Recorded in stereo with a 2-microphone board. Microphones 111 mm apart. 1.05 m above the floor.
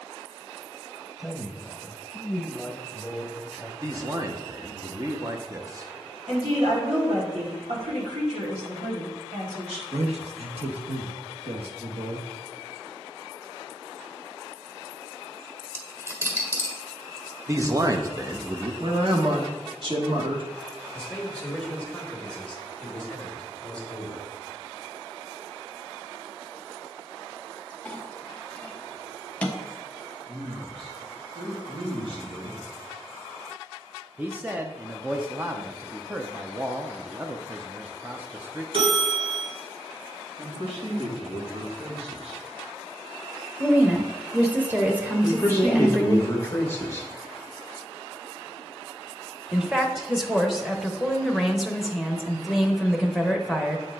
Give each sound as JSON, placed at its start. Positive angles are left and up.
{"t": 1.2, "sound": "a man speaking", "side_deg": -5, "distance_m": 1.1}
{"t": 3.8, "sound": "a man speaking", "side_deg": -30, "distance_m": 0.8}
{"t": 6.3, "sound": "a woman speaking", "side_deg": -85, "distance_m": 2.5}
{"t": 9.9, "sound": "a man speaking", "side_deg": -65, "distance_m": 1.0}
{"t": 15.6, "sound": "a dropped coin", "side_deg": -25, "distance_m": 1.4}
{"t": 17.5, "sound": "a man speaking", "side_deg": -30, "distance_m": 0.7}
{"t": 18.8, "sound": "a woman speaking", "side_deg": -45, "distance_m": 1.1}
{"t": 20.9, "sound": "a man speaking", "side_deg": 10, "distance_m": 1.7}
{"t": 27.9, "sound": "a clink", "side_deg": 10, "distance_m": 0.8}
{"t": 30.3, "sound": "a man speaking", "side_deg": -50, "distance_m": 2.0}
{"t": 34.2, "sound": "a man speaking", "side_deg": -15, "distance_m": 0.5}
{"t": 38.7, "sound": "a bell", "side_deg": -60, "distance_m": 2.0}
{"t": 40.4, "sound": "a man speaking", "side_deg": -65, "distance_m": 2.0}
{"t": 43.6, "sound": "a woman speaking", "side_deg": -15, "distance_m": 0.9}
{"t": 45.2, "sound": "a man speaking", "side_deg": 20, "distance_m": 1.4}
{"t": 49.5, "sound": "a woman speaking", "side_deg": -5, "distance_m": 0.9}